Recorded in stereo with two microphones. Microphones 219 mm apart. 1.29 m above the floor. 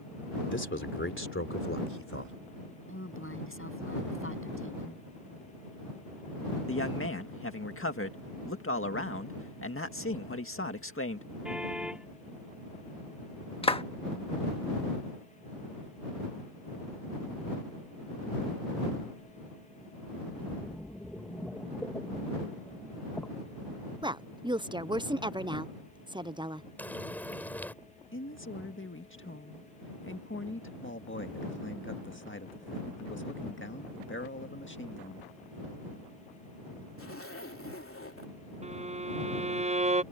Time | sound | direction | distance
0.5 | a man speaking | 60° left (ahead or behind) | ?
2.9 | a woman speaking | 70° left (ahead or behind) | ?
6.7 | a man speaking | 75° left (ahead or behind) | ?
11.4 | a car horn | 5° right (ahead or behind) | ?
13.6 | a clap | 25° left (ahead or behind) | ?
20.2 | a splash | 5° left (ahead or behind) | ?
24.0 | a woman speaking | 20° right (ahead or behind) | ?
26.8 | frying | 5° left (ahead or behind) | ?
28.1 | a woman speaking | 65° left (ahead or behind) | ?
30.8 | a man speaking | 60° left (ahead or behind) | ?
37.0 | a zipper | 80° left | ?
38.6 | a violin | 30° right (ahead or behind) | ?